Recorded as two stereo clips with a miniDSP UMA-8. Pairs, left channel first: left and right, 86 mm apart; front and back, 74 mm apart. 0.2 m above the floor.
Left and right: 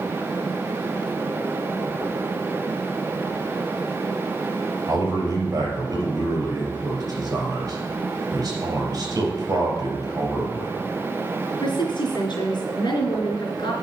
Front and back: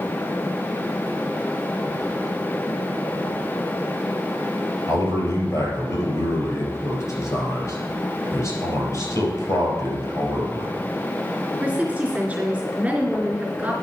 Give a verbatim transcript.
Oliver leaned back a little wearily and closed his eyes, his arms still throbbed in horror. For sixty centuries, men and women have got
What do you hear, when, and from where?
4.9 s a man speaking: 45° right, 3.5 m
11.6 s a woman speaking: 110° left, 3.5 m